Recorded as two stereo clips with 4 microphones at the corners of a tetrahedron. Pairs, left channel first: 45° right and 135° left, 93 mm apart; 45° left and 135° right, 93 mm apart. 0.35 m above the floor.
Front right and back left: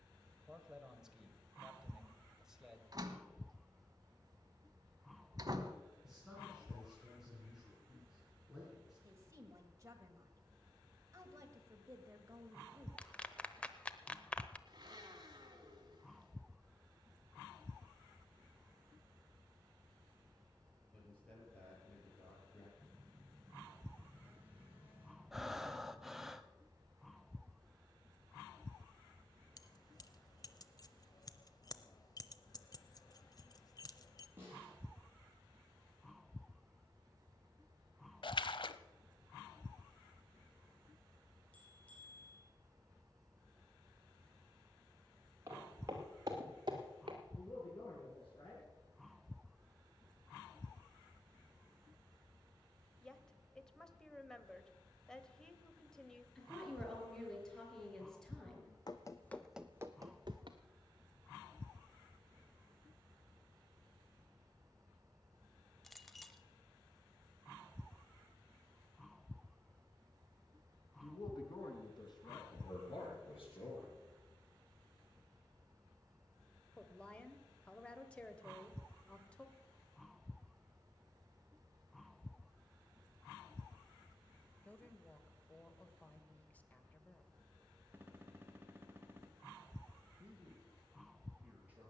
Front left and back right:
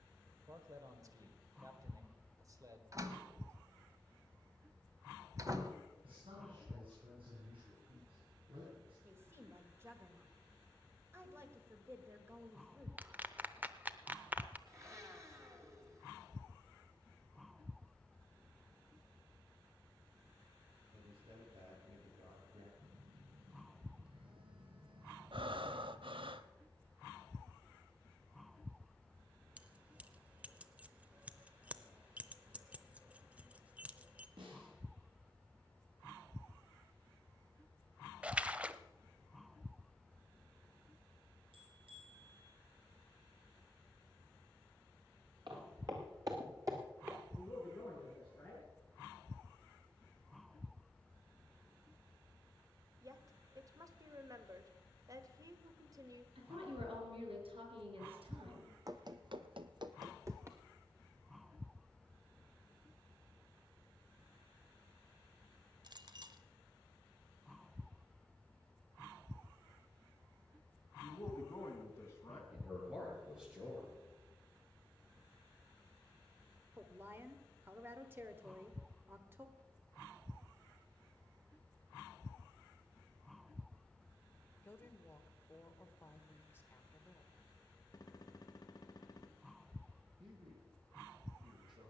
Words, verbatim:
Park led on ski, captaining a sled. The star show spreads unusual heat. Lately, they seem like juggernauts. I'd like to forbid their going through. When you step back in the dark, yeah. We will be going to this, right? Yet it must be remembered that he who continues... I thought you were all merely talking against time. You will be going with us, right? In her heart was joy. Hope Lyon, Colorado Territory, October. Children walk four or five weeks after birth. Pee-wee, dear child.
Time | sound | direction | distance
0.5 | a man speaking | 145° right | 1.7 m
2.9 | a door slam | 175° left | 1.3 m
6.0 | a man speaking | 140° right | 4.5 m
9.0 | a woman speaking | 175° left | 2.0 m
13.0 | a clap | 95° right | 0.7 m
14.7 | a blender | 170° left | 2.5 m
20.9 | a man speaking | 125° right | 7.5 m
22.8 | a phone buzzing | 155° right | 1.4 m
25.3 | breathing | 140° right | 0.7 m
29.6 | keys jangling | 65° right | 0.7 m
34.4 | a snare drum | 160° right | 9 m
38.2 | a splash | 60° right | 0.6 m
41.5 | a bell | 120° right | 5 m
45.5 | footsteps | 170° right | 4 m
47.3 | a man speaking | 35° right | 6.5 m
53.0 | a woman speaking | 125° right | 1.2 m
56.4 | a woman speaking | 130° right | 5 m
58.9 | running footsteps | 85° right | 1.2 m
65.8 | a clink | 135° right | 0.8 m
71.0 | a man speaking | 10° right | 3 m
72.5 | a man speaking | 50° right | 8.5 m
76.8 | a woman speaking | 105° right | 1.2 m
84.6 | a woman speaking | 10° left | 1.4 m
87.9 | a gunshot | 75° left | 0.9 m
90.2 | a man speaking | 150° right | 7 m